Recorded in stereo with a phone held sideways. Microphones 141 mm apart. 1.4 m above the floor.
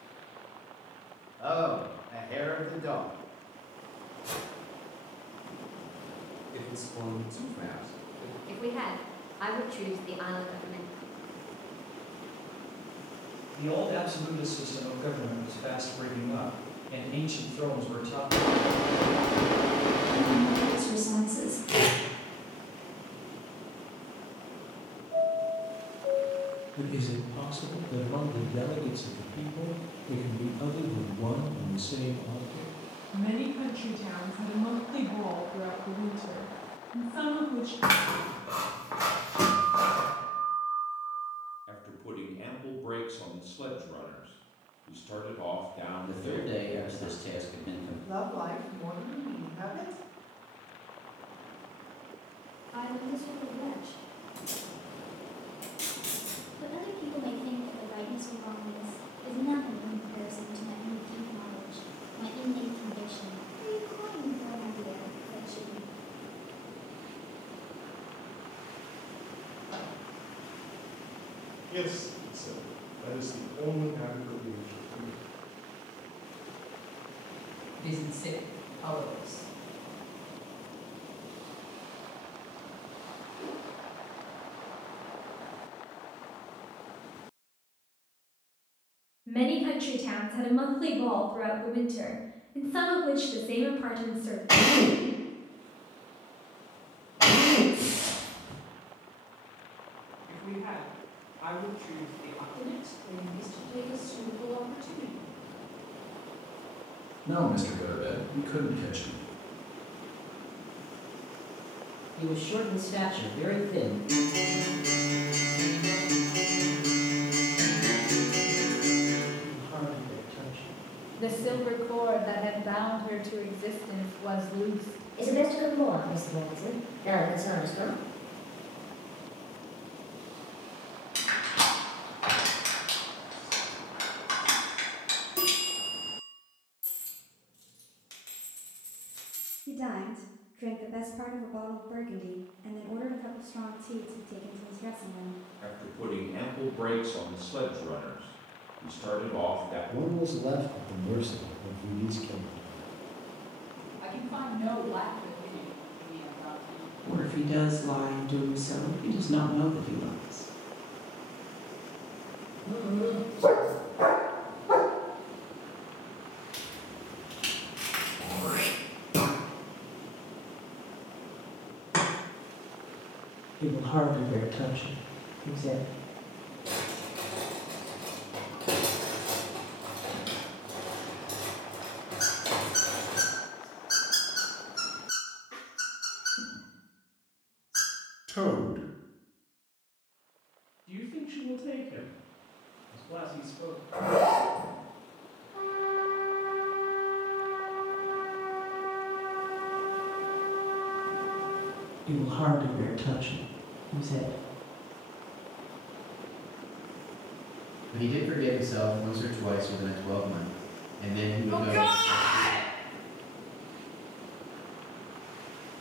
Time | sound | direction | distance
1.4 | a man speaking | 15° right (ahead or behind) | 0.7 m
4.2 | a whoosh | 40° left (ahead or behind) | 1.3 m
6.5 | a man speaking | 20° left (ahead or behind) | 0.7 m
8.5 | a woman speaking | 5° right (ahead or behind) | 0.7 m
13.6 | a man speaking | 55° left (ahead or behind) | 1.7 m
18.3 | a pop | 30° left (ahead or behind) | 0.6 m
20.1 | a woman speaking | 5° left (ahead or behind) | 1.0 m
21.7 | tape being pulled | 40° left (ahead or behind) | 0.5 m
25.1 | a chime | 45° left (ahead or behind) | 0.5 m
26.8 | a man speaking | 45° left (ahead or behind) | 0.6 m
33.1 | a woman speaking | 25° right (ahead or behind) | 1.6 m
37.8 | scissors | 25° right (ahead or behind) | 0.6 m
39.4 | a guitar | 20° left (ahead or behind) | 0.6 m
41.7 | a man speaking | 50° left (ahead or behind) | 0.7 m
46.1 | a man speaking | 55° left (ahead or behind) | 0.7 m
48.0 | a woman speaking | 15° right (ahead or behind) | 0.9 m
52.7 | a woman speaking | 25° right (ahead or behind) | 1.2 m
54.4 | tape being pulled | 55° left (ahead or behind) | 0.8 m
56.6 | a woman speaking | 35° left (ahead or behind) | 0.6 m
63.5 | a woman speaking | 25° left (ahead or behind) | 0.8 m
69.7 | a microwave | 30° right (ahead or behind) | 0.9 m
71.7 | a man speaking | 20° right (ahead or behind) | 1.4 m
77.8 | a woman speaking | 40° left (ahead or behind) | 1.9 m
83.4 | a whoosh | 5° right (ahead or behind) | 0.7 m
89.3 | a woman speaking | 10° left (ahead or behind) | 1.0 m
94.5 | a drill | 25° left (ahead or behind) | 1.6 m
97.7 | tearing paper | 75° left (ahead or behind) | 0.9 m
100.3 | a woman speaking | 75° left (ahead or behind) | 0.9 m
102.5 | a woman speaking | 10° left (ahead or behind) | 1.2 m
107.2 | a man speaking | 60° right (ahead or behind) | 1.1 m
112.2 | a man speaking | 80° left | 0.5 m
114.1 | a guitar | 75° right (ahead or behind) | 0.9 m
119.4 | a woman speaking | 10° right (ahead or behind) | 1.4 m
121.2 | a woman speaking | 25° left (ahead or behind) | 0.5 m
125.2 | a woman speaking | 80° left | 1.4 m
131.2 | crushing | 60° left (ahead or behind) | 0.9 m
135.4 | a bell | 20° left (ahead or behind) | 0.6 m
136.8 | a dropped coin | 25° left (ahead or behind) | 0.7 m
139.7 | a woman speaking | 70° right (ahead or behind) | 0.5 m
145.6 | a man speaking | 5° left (ahead or behind) | 0.9 m
149.9 | a man speaking | 60° right (ahead or behind) | 0.5 m
154.0 | a woman speaking | 60° right (ahead or behind) | 0.7 m
157.1 | a woman speaking | 50° left (ahead or behind) | 0.7 m
162.7 | a dog barking | 30° left (ahead or behind) | 1.1 m
166.5 | a crack | 5° right (ahead or behind) | 1.2 m
168.2 | throat clearing | 60° left (ahead or behind) | 0.6 m
171.9 | chopping | 20° left (ahead or behind) | 1.3 m
173.6 | a woman speaking | 85° left | 0.5 m
176.7 | a drawer | 35° right (ahead or behind) | 0.6 m
182.2 | a squeak | 25° left (ahead or behind) | 0.9 m
188.3 | a man speaking | centre (ahead or behind) | 0.8 m
190.9 | a woman speaking | 80° left | 0.7 m
193.9 | a zipper | 35° left (ahead or behind) | 2.0 m
195.5 | a trumpet | 30° left (ahead or behind) | 0.6 m
202.1 | a woman speaking | 35° right (ahead or behind) | 1.5 m
207.9 | a man speaking | 35° right (ahead or behind) | 1.5 m
211.5 | a shout | 70° right (ahead or behind) | 0.8 m